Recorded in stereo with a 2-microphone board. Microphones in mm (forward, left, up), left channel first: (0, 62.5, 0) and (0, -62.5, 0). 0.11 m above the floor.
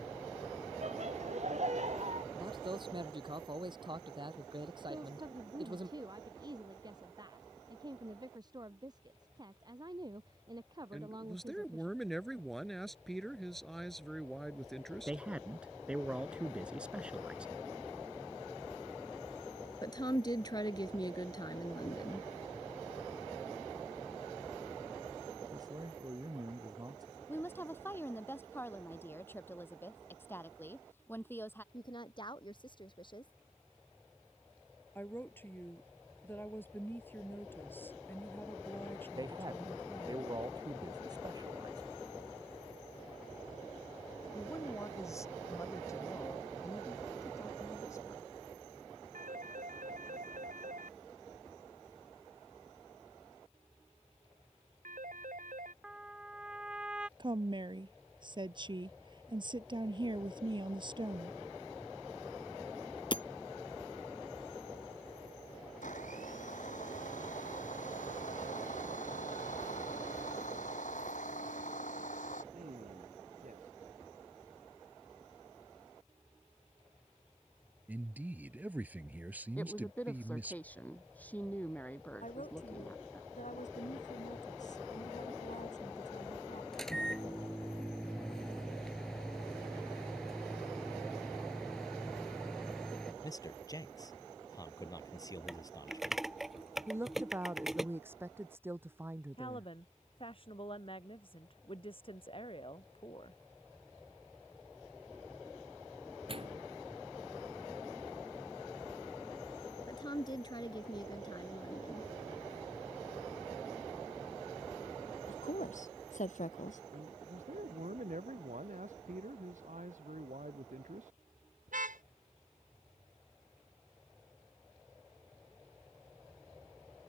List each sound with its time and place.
0.8 s laughter: 60° right (ahead or behind); by 2.2 s 55° right (ahead or behind)
2.3 s a man speaking: 35° right (ahead or behind)
4.9 s a woman speaking: 30° right (ahead or behind)
10.9 s a man speaking: centre (ahead or behind)
15.1 s a man speaking: 10° right (ahead or behind)
19.8 s a woman speaking: 30° left (ahead or behind)
25.4 s a man speaking: 30° right (ahead or behind)
27.3 s a woman speaking: 15° left (ahead or behind)
31.7 s a woman speaking: 35° left (ahead or behind)
35.0 s a woman speaking: 15° left (ahead or behind)
39.2 s a man speaking: 30° right (ahead or behind)
44.3 s a woman speaking: 20° left (ahead or behind)
49.1 s a phone ringing: 80° right
55.8 s a trumpet: 5° right (ahead or behind)
57.2 s a woman speaking: 35° right (ahead or behind)
63.1 s hammering: 35° left (ahead or behind)
65.8 s a blender: 75° left (ahead or behind)
72.5 s a man speaking: 65° right (ahead or behind)
77.9 s a man speaking: 15° right (ahead or behind)
79.6 s a woman speaking: 10° left (ahead or behind)
82.2 s a woman speaking: 65° left (ahead or behind)
86.7 s a microwave: 5° left (ahead or behind)
93.2 s a man speaking: 25° left (ahead or behind)
95.5 s typing on a keyboard: 5° right (ahead or behind)
96.9 s a woman speaking: 15° right (ahead or behind)
99.4 s a woman speaking: 40° left (ahead or behind)
106.3 s a microwave: 45° right (ahead or behind)
109.9 s a woman speaking: 35° left (ahead or behind)
115.3 s a woman speaking: 70° left (ahead or behind)
116.9 s a man speaking: 70° right (ahead or behind)
121.7 s a car horn: 75° right (ahead or behind)